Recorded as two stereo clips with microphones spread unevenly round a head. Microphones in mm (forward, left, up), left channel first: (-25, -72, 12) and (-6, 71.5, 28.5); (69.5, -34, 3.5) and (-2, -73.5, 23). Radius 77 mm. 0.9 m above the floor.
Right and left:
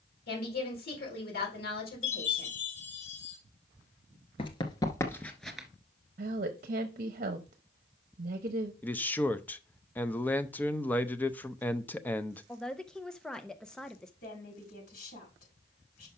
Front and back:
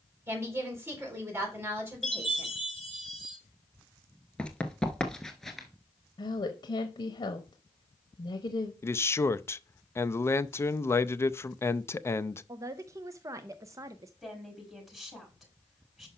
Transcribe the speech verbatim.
can be given secretly without the knowledge of the patient. Well, it can't be helped. Negative. It is short, and the lantern lighted it from end to end. Although the king was frightened at the sight of this, then they began to shout.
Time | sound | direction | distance
0.3 | a woman speaking | 90° right | 4 m
2.0 | a chime | 55° right | 4.5 m
4.4 | running footsteps | 60° right | 0.9 m
6.2 | a woman speaking | 45° left | 0.9 m
8.8 | a man speaking | 20° right | 0.6 m
12.5 | a man speaking | 155° right | 0.5 m
14.2 | a woman speaking | 60° right | 5.5 m